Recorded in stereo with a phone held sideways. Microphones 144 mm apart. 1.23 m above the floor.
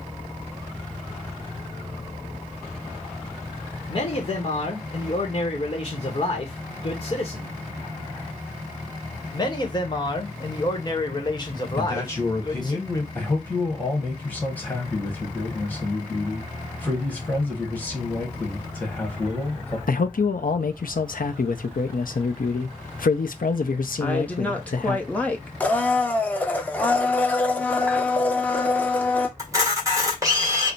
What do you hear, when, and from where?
3.9 s a man speaking: 35° left (ahead or behind), 0.9 m
9.3 s a man speaking: 30° left (ahead or behind), 1.1 m
11.8 s a man speaking: 20° left (ahead or behind), 1.3 m
13.2 s a man speaking: 10° left (ahead or behind), 1.4 m
19.9 s a man speaking: 80° left, 0.5 m
24.0 s a woman speaking: 10° left (ahead or behind), 0.7 m
25.6 s a blender: 10° left (ahead or behind), 0.5 m
29.4 s a camera shutter: 25° right (ahead or behind), 1.3 m